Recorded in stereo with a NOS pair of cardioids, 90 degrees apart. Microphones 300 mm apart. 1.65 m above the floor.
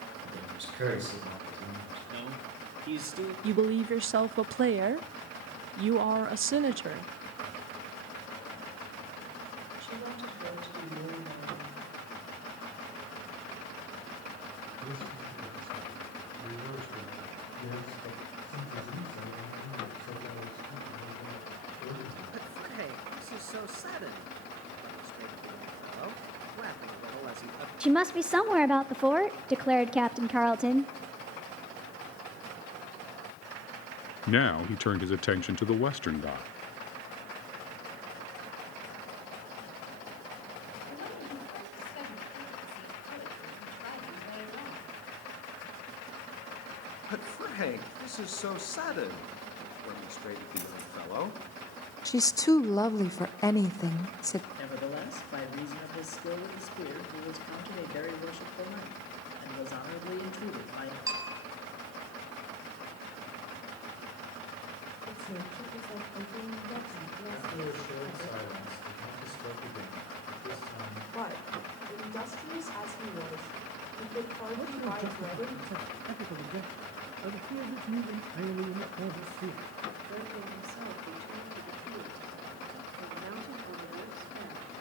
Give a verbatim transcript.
Mister Curtis. No, he's still... You believe yourself a player? You are a senator. She wanted her to be more than so sudden. She must be somewhere about the fort, declared Captain Carlton. Now he turned his attention to the western dock. But Frank, this is so sudden, remonstrated the young fellow. She's too lovely for anything, said... Nevertheless, by reason of his skill with the spear, he was counted a very worshipful knight, and was honorably entreated by him. But, industrious as he was, he could hardly rise ready to... It appears it's moving entirely in the causal sphere. Berkeley himself returned to the field, and mounted on the Lord's head,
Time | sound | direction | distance
0.2 | a man speaking | 40° right | 6 m
2.1 | a man speaking | 50° right | 3 m
3.4 | a woman speaking | 45° right | 0.7 m
9.8 | a woman speaking | 45° right | 6.5 m
14.8 | a man speaking | 20° right | 7.5 m
17.6 | a man speaking | 70° left | 7 m
22.3 | a man speaking | 50° right | 2 m
27.8 | a woman speaking | 5° right | 0.8 m
34.3 | a man speaking | 55° left | 0.5 m
40.9 | a woman speaking | 60° left | 7.5 m
47.1 | a man speaking | 65° left | 2 m
50.6 | scissors | 45° left | 10 m
52.0 | a woman speaking | 10° left | 1.1 m
54.6 | a man speaking | 50° left | 4 m
61.1 | a bell | 10° right | 8 m
65.1 | a woman speaking | 15° left | 7 m
67.3 | a man speaking | 35° left | 7.5 m
71.1 | a woman speaking | 10° left | 7.5 m
74.6 | a man speaking | 50° right | 2.5 m
80.1 | a woman speaking | 45° right | 4 m